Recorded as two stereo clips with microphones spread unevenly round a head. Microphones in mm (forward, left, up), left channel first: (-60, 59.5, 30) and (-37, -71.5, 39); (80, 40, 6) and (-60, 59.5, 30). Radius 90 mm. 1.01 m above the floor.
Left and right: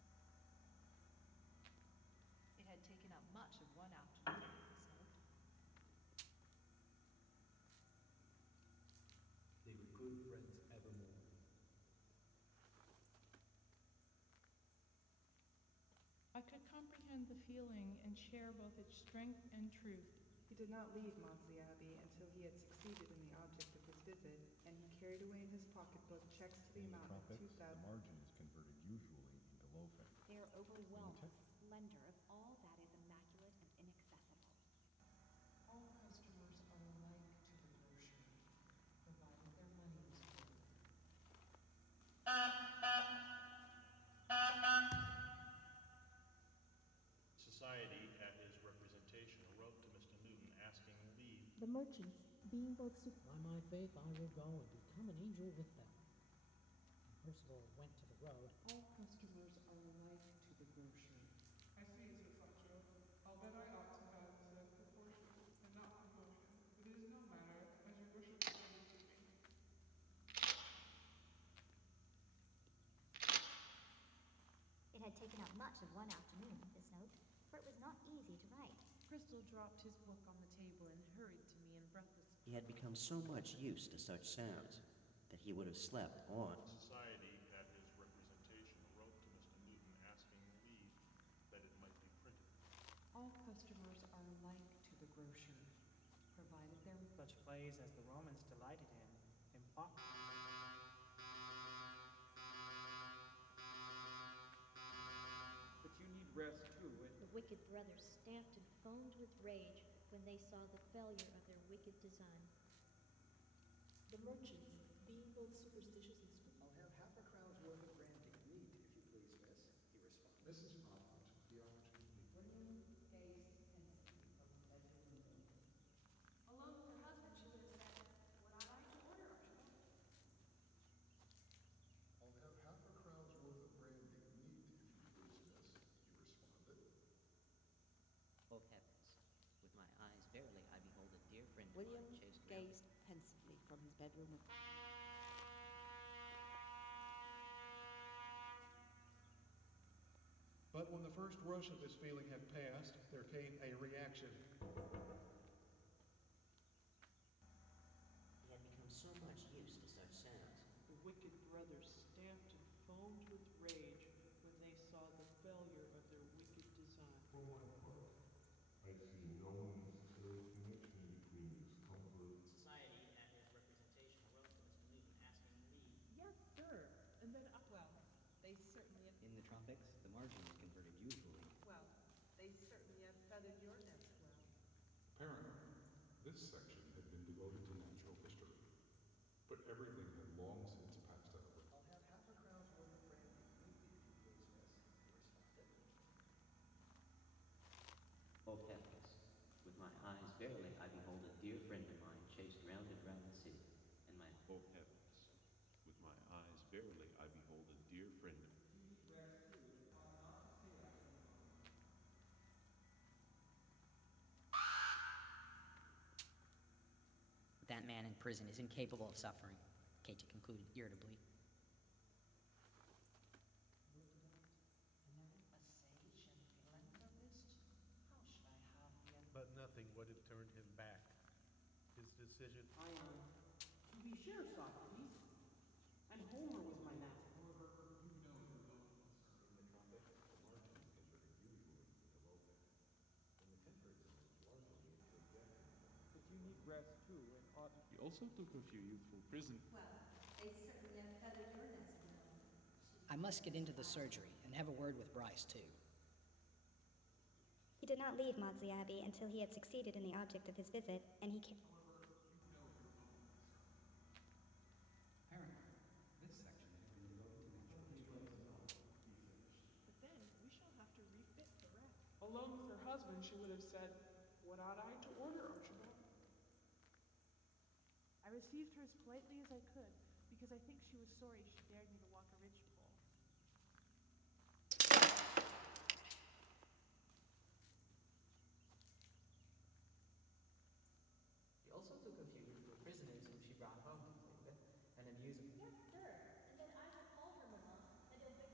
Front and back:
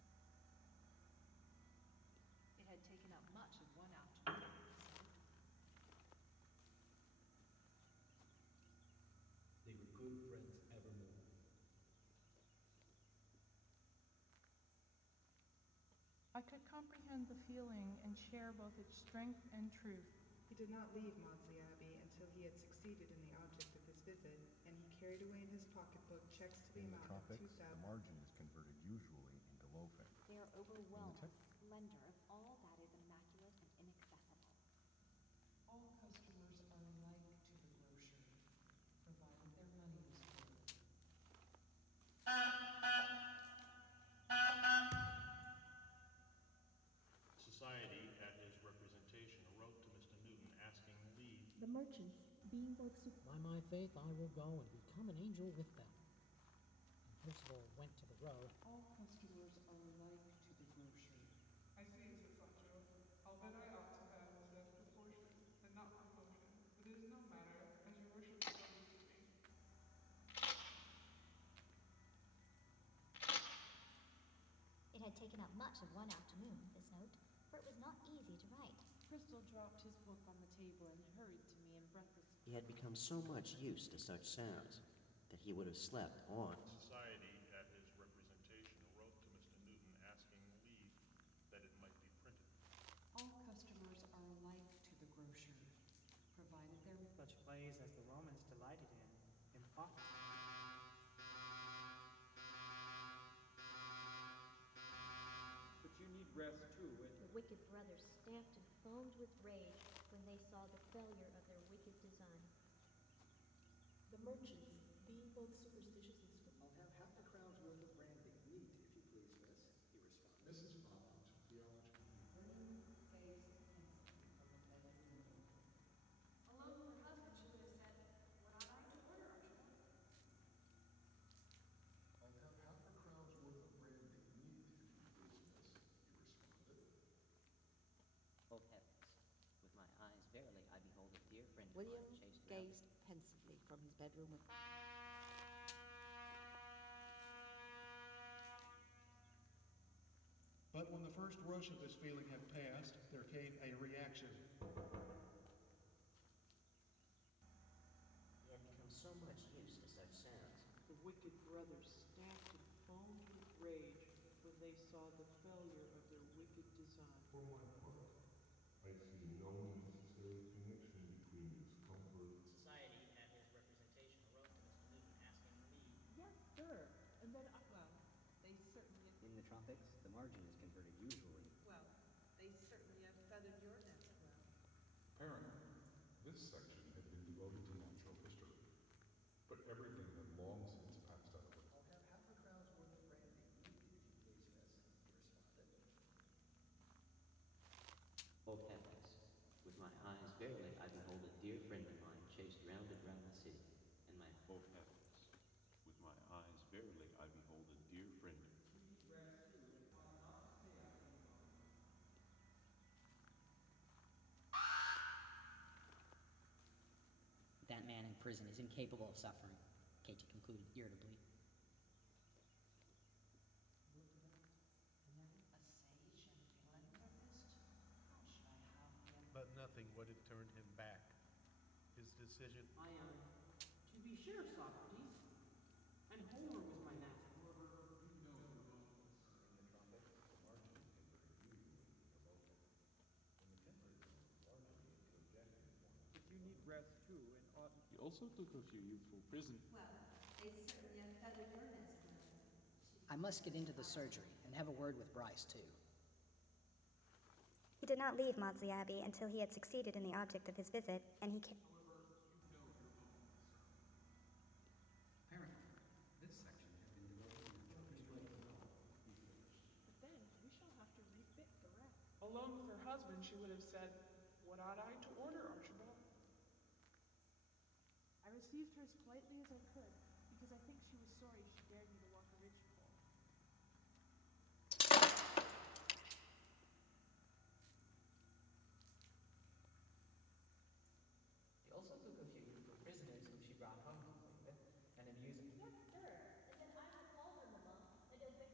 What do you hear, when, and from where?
2.6 s a woman speaking: 160° right, 2 m; by 5.2 s 155° left, 1.8 m
4.3 s a piano: 160° left, 1.2 m
9.7 s a man speaking: 170° left, 4 m
16.3 s a woman speaking: 100° left, 0.8 m
20.5 s a woman speaking: 40° right, 1.2 m
26.8 s a man speaking: 50° left, 0.6 m
30.3 s a woman speaking: 60° right, 1.2 m
35.7 s a woman speaking: 160° left, 6 m
42.3 s a car horn: 155° right, 3 m
44.9 s a thud: 160° left, 1.8 m
47.4 s a man speaking: 90° right, 2.5 m
51.6 s a woman speaking: 165° left, 0.7 m
53.2 s a man speaking: 35° left, 0.5 m
58.6 s a woman speaking: 70° right, 1.4 m
61.8 s a woman speaking: 100° right, 6 m
68.4 s a camera shutter: 85° right, 0.9 m
74.9 s a woman speaking: 10° right, 0.9 m
79.1 s a woman speaking: 65° right, 1.1 m
82.5 s a man speaking: 45° right, 0.9 m
86.7 s a man speaking: 160° left, 2 m
93.1 s a woman speaking: 175° left, 1.7 m
97.2 s a man speaking: 175° right, 2.5 m
100.0 s an alarm clock: 140° right, 7 m
105.8 s a woman speaking: 80° right, 1.9 m
107.2 s a woman speaking: 105° right, 1.1 m
114.1 s a woman speaking: 110° right, 3 m
116.6 s a man speaking: 90° right, 3.5 m
120.4 s a man speaking: 165° right, 10 m
122.3 s a woman speaking: 155° left, 7 m
126.5 s a woman speaking: 175° left, 8.5 m
132.2 s a man speaking: 165° right, 5 m
138.5 s a man speaking: 75° right, 1.0 m
141.7 s a woman speaking: 120° left, 0.7 m
144.5 s a trumpet: 120° right, 2.5 m
150.7 s a man speaking: 30° right, 1.6 m
154.6 s knocking: 140° left, 3.5 m
158.4 s a man speaking: 120° right, 3 m
160.9 s a woman speaking: 115° right, 2 m
167.3 s a man speaking: 145° left, 3.5 m
172.5 s a man speaking: 170° left, 4.5 m
176.1 s a woman speaking: 85° right, 0.8 m
177.7 s a woman speaking: 120° right, 1.6 m
179.2 s a man speaking: 110° right, 1.7 m
181.6 s a woman speaking: 175° left, 3 m
185.1 s a man speaking: 120° right, 3.5 m
191.7 s a man speaking: 160° right, 7 m
198.5 s a man speaking: straight behind, 2.5 m
204.5 s a man speaking: 80° right, 1.3 m
208.6 s a woman speaking: 120° right, 9 m
214.5 s an alarm: 125° right, 3 m
217.6 s a man speaking: straight behind, 0.7 m
223.8 s a man speaking: 140° left, 9 m
225.5 s a woman speaking: straight behind, 5.5 m
229.3 s a man speaking: 45° left, 0.8 m
232.8 s a man speaking: 165° left, 2.5 m
237.3 s a man speaking: 120° right, 6 m
239.4 s a man speaking: 145° right, 4 m
246.1 s a woman speaking: 150° left, 0.7 m
247.9 s a man speaking: 60° right, 0.8 m
249.7 s a woman speaking: 135° right, 9.5 m
253.1 s a man speaking: 60° right, 0.6 m
257.8 s a woman speaking: 55° left, 0.5 m
261.6 s a man speaking: 150° right, 9 m
265.2 s a man speaking: 35° right, 2.5 m
267.7 s a man speaking: 140° right, 9.5 m
269.9 s a woman speaking: 105° right, 1.9 m
272.2 s a woman speaking: 155° left, 2.5 m
278.2 s a woman speaking: 130° right, 0.7 m
284.7 s breaking glass: 70° right, 0.6 m
291.6 s a man speaking: 145° right, 4.5 m
295.5 s a woman speaking: 120° right, 4 m